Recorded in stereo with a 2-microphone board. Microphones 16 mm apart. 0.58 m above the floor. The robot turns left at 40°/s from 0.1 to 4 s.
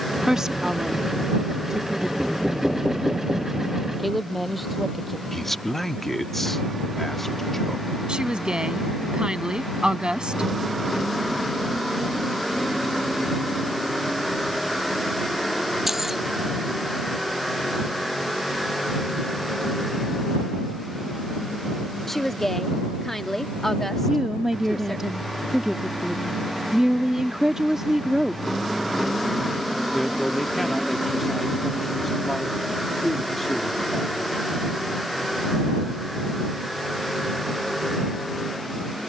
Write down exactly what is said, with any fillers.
First problem, stupidity. Caleb managed to articulate. These blankets, asked Joe. She was gay, kindly, august. She was gay, kindly, august. You, my dear Danton, forgive the freedom. Merely incredulously groped. Therefore, they cannot exercise functions of life in pursuit of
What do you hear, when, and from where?
0.3 s a woman speaking: 30° right (ahead or behind)
2.2 s knocking: 15° right; by 3.6 s 75° right
4.0 s a woman speaking: 5° right (ahead or behind)
5.3 s a man speaking: 15° left (ahead or behind)
8.1 s a woman speaking: 75° right (ahead or behind)
15.9 s keys jangling: 25° right (ahead or behind)
22.1 s a woman speaking: 20° left (ahead or behind)
24.1 s a woman speaking: 30° right (ahead or behind)
29.9 s a man speaking: 15° left (ahead or behind)